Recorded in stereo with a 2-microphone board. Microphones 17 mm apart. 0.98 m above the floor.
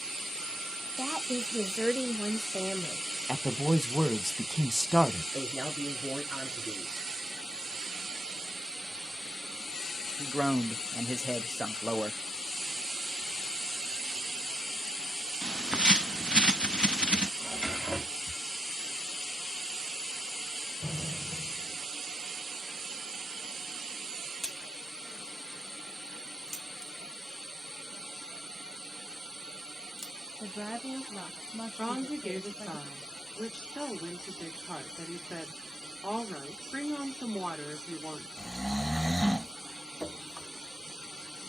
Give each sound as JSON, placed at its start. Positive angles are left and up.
{"t": 1.0, "sound": "a woman speaking", "side_deg": -50, "distance_m": 1.0}
{"t": 3.3, "sound": "a man speaking", "side_deg": 20, "distance_m": 0.8}
{"t": 5.3, "sound": "a man speaking", "side_deg": 75, "distance_m": 2.5}
{"t": 10.2, "sound": "a man speaking", "side_deg": -15, "distance_m": 0.9}
{"t": 15.4, "sound": "a bird", "side_deg": -65, "distance_m": 0.5}
{"t": 17.4, "sound": "a drawer", "side_deg": -75, "distance_m": 2.5}
{"t": 20.8, "sound": "an explosion", "side_deg": 50, "distance_m": 1.7}
{"t": 24.4, "sound": "a crack", "side_deg": 30, "distance_m": 1.6}
{"t": 30.4, "sound": "a woman speaking", "side_deg": 25, "distance_m": 1.1}
{"t": 31.8, "sound": "a woman speaking", "side_deg": 55, "distance_m": 2.5}
{"t": 38.4, "sound": "snoring", "side_deg": 35, "distance_m": 0.6}
{"t": 40.0, "sound": "dripping", "side_deg": 80, "distance_m": 3.5}